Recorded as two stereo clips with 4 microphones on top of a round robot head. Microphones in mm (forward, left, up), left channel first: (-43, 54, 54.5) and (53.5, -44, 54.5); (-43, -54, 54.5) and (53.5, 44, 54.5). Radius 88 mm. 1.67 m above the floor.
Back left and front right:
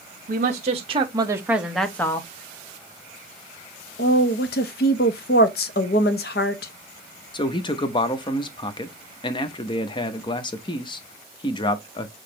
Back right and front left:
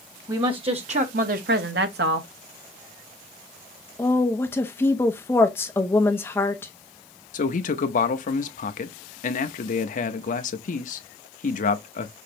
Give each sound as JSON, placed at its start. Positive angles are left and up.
{"t": 0.3, "sound": "a woman speaking", "azimuth_deg": -15, "distance_m": 1.0}
{"t": 4.0, "sound": "a woman speaking", "azimuth_deg": 150, "distance_m": 0.7}
{"t": 7.3, "sound": "a man speaking", "azimuth_deg": -165, "distance_m": 0.7}